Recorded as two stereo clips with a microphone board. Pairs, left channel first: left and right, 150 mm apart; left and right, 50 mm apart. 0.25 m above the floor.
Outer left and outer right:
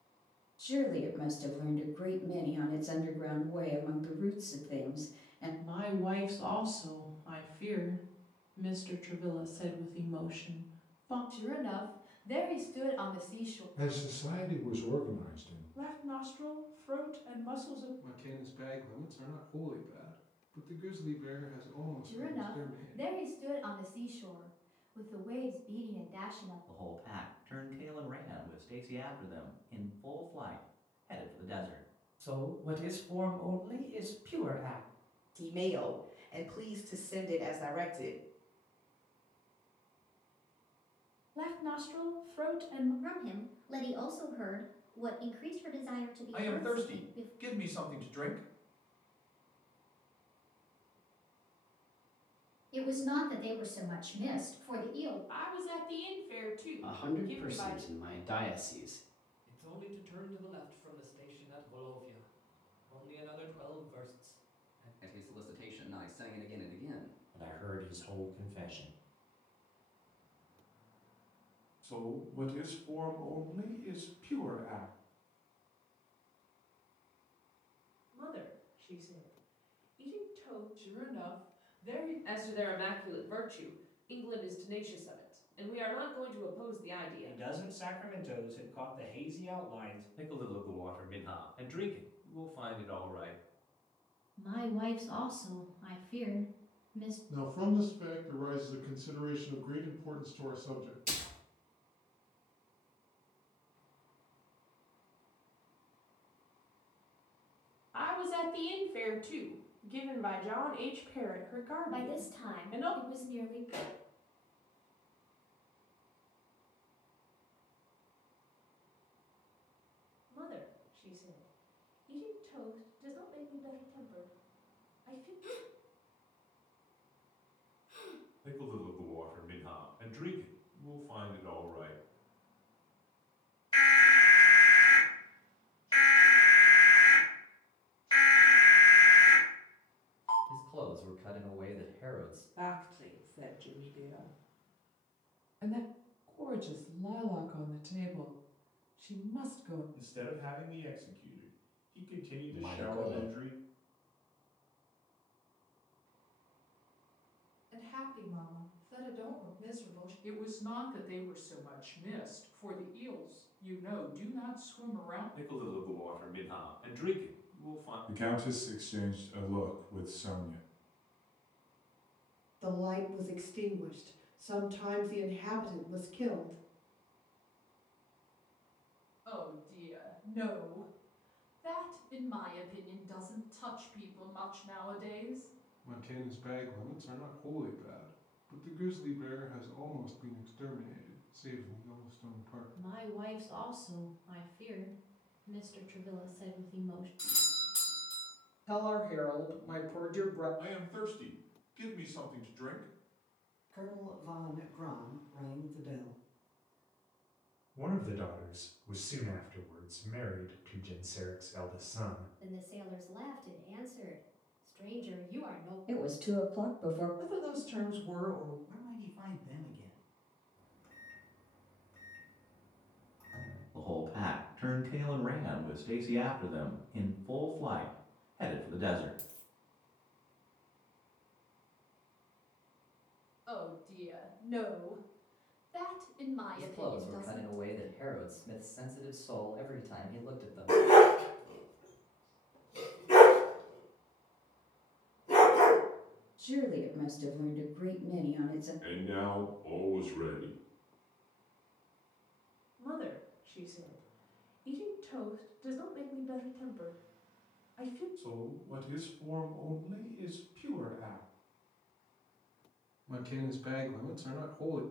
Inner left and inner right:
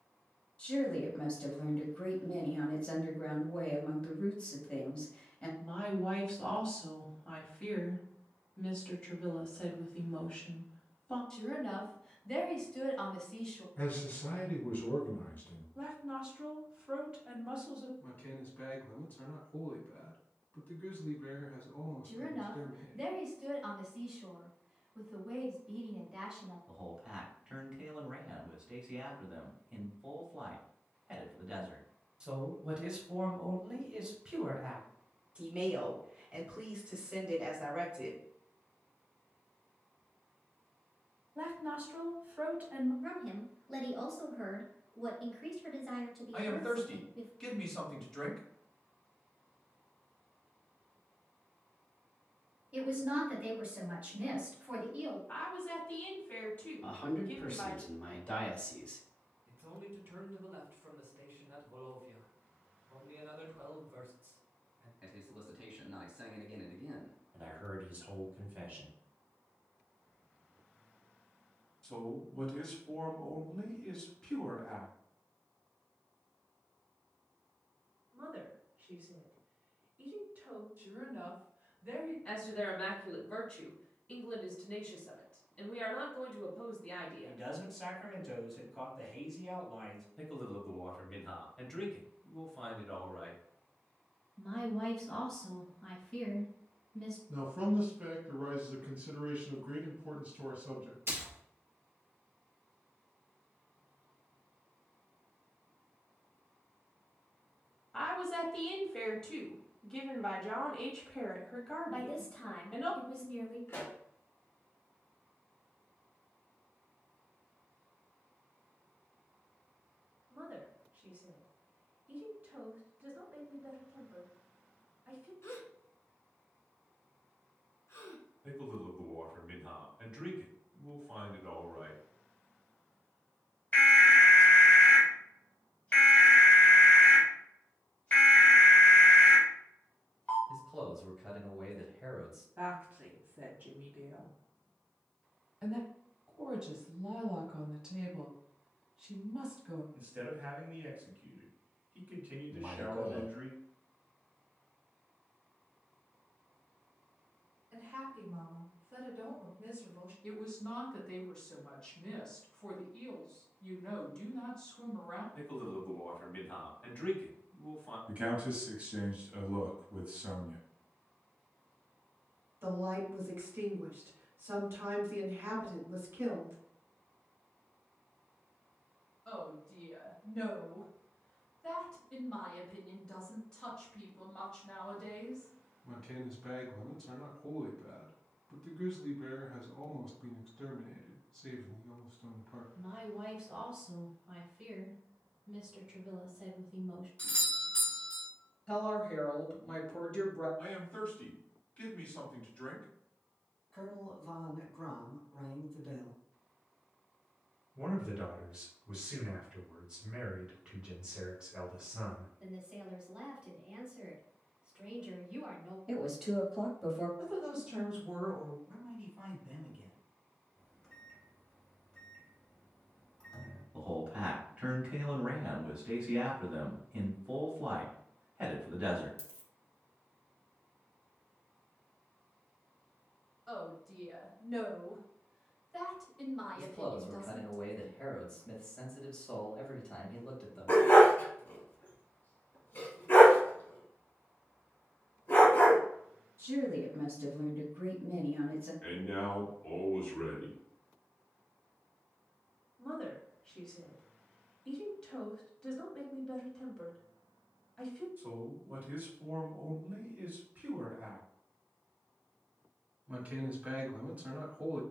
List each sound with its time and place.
0.6 s a woman speaking: 25° left (ahead or behind), 1.0 m
5.6 s a woman speaking: 20° left (ahead or behind), 1.2 m
11.3 s a woman speaking: 15° left (ahead or behind), 0.9 m
13.8 s a man speaking: 45° left (ahead or behind), 1.4 m
15.8 s a woman speaking: 20° right (ahead or behind), 1.6 m
18.0 s a man speaking: 45° left (ahead or behind), 1.6 m
22.1 s a woman speaking: 15° right (ahead or behind), 1.0 m
26.7 s a man speaking: 20° right (ahead or behind), 0.9 m
32.2 s a man speaking: 15° right (ahead or behind), 0.9 m
35.4 s a woman speaking: 25° right (ahead or behind), 1.2 m
41.4 s a woman speaking: 40° right (ahead or behind), 1.2 m
43.0 s a woman speaking: centre (ahead or behind), 1.0 m
46.3 s a man speaking: 10° left (ahead or behind), 1.0 m
52.7 s a woman speaking: 30° right (ahead or behind), 1.6 m
55.3 s a woman speaking: 40° left (ahead or behind), 1.2 m
56.8 s a man speaking: 30° left (ahead or behind), 1.8 m
59.5 s a man speaking: 55° right (ahead or behind), 2.0 m
65.0 s a man speaking: 25° right (ahead or behind), 1.4 m
67.3 s a man speaking: 35° right (ahead or behind), 1.1 m
71.8 s a man speaking: 15° left (ahead or behind), 1.0 m
78.1 s a woman speaking: 40° right (ahead or behind), 1.9 m
80.8 s a woman speaking: 40° right (ahead or behind), 2.0 m
82.2 s a woman speaking: 25° left (ahead or behind), 1.3 m
87.2 s a man speaking: 5° left (ahead or behind), 1.3 m
90.2 s a man speaking: 5° left (ahead or behind), 0.9 m
94.4 s a woman speaking: 10° left (ahead or behind), 1.5 m
97.3 s a man speaking: 35° right (ahead or behind), 1.5 m
101.1 s a splash: 65° right (ahead or behind), 1.3 m
107.9 s a woman speaking: 10° left (ahead or behind), 1.0 m
111.9 s a woman speaking: 25° left (ahead or behind), 1.1 m
113.7 s a pop: 55° left (ahead or behind), 1.1 m
120.3 s a woman speaking: 40° right (ahead or behind), 1.6 m
125.4 s a gasp: 70° left (ahead or behind), 0.6 m
128.4 s a man speaking: 20° right (ahead or behind), 1.4 m
133.7 s an alarm: 30° left (ahead or behind), 1.4 m
140.5 s a man speaking: 10° right (ahead or behind), 1.0 m
142.6 s a woman speaking: 40° right (ahead or behind), 1.7 m
145.6 s a woman speaking: 15° right (ahead or behind), 1.1 m
149.9 s a man speaking: 35° right (ahead or behind), 1.4 m
152.5 s a man speaking: 40° right (ahead or behind), 1.8 m
157.7 s a woman speaking: 50° right (ahead or behind), 2.0 m
160.2 s a woman speaking: 20° left (ahead or behind), 1.6 m
165.3 s a man speaking: 40° left (ahead or behind), 1.2 m
168.1 s a man speaking: 30° right (ahead or behind), 1.1 m
172.6 s a woman speaking: 60° right (ahead or behind), 1.7 m
179.2 s a woman speaking: 15° left (ahead or behind), 0.9 m
185.8 s a man speaking: 10° left (ahead or behind), 1.4 m
192.8 s a woman speaking: 20° right (ahead or behind), 1.2 m
197.2 s a doorbell: 25° left (ahead or behind), 1.8 m
198.7 s a woman speaking: 20° left (ahead or behind), 1.0 m
200.6 s a man speaking: 35° left (ahead or behind), 1.6 m
203.7 s a man speaking: 10° left (ahead or behind), 1.5 m
207.8 s a man speaking: 20° right (ahead or behind), 1.4 m
212.4 s a woman speaking: 20° right (ahead or behind), 1.0 m
215.9 s a woman speaking: 5° right (ahead or behind), 1.0 m
217.2 s a woman speaking: 20° right (ahead or behind), 1.3 m
218.7 s a man speaking: 30° right (ahead or behind), 1.5 m
220.6 s a microwave: 15° left (ahead or behind), 0.9 m
223.7 s a man speaking: 25° right (ahead or behind), 1.1 m
229.2 s a dropped coin: 65° right (ahead or behind), 1.1 m
233.5 s a woman speaking: centre (ahead or behind), 1.0 m
236.6 s a man speaking: 20° left (ahead or behind), 1.4 m
240.7 s a dog barking: 50° left (ahead or behind), 1.1 m
246.4 s a woman speaking: 55° right (ahead or behind), 1.6 m
248.8 s a man speaking: 30° left (ahead or behind), 1.3 m
252.8 s a woman speaking: 15° left (ahead or behind), 1.2 m
258.2 s a man speaking: 40° right (ahead or behind), 1.9 m
263.1 s a man speaking: 35° right (ahead or behind), 1.2 m